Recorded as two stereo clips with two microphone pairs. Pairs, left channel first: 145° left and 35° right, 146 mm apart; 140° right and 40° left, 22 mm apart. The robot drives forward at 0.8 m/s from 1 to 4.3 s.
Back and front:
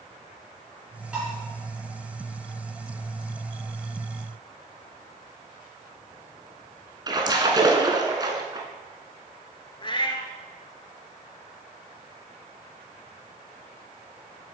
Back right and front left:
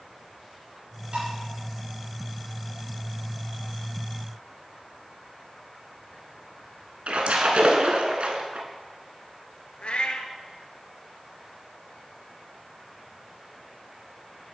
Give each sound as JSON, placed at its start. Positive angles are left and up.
{"t": 1.1, "sound": "dishes clattering", "azimuth_deg": 50, "distance_m": 3.0}
{"t": 7.1, "sound": "a splash", "azimuth_deg": 30, "distance_m": 1.0}
{"t": 9.8, "sound": "a cat meowing", "azimuth_deg": -165, "distance_m": 0.7}